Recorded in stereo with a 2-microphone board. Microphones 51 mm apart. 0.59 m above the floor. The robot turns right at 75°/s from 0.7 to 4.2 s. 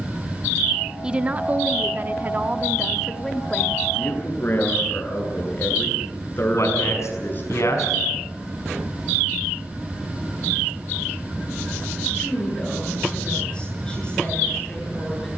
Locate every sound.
1.0 s a woman speaking: 160° right, 1.1 m; by 3.9 s 55° left, 1.1 m
4.0 s a man speaking: 15° left (ahead or behind), 7.5 m; by 7.5 s 35° left (ahead or behind), 7.5 m
6.5 s a man speaking: 65° left (ahead or behind), 6.5 m
12.2 s a woman speaking: 15° left (ahead or behind), 7.5 m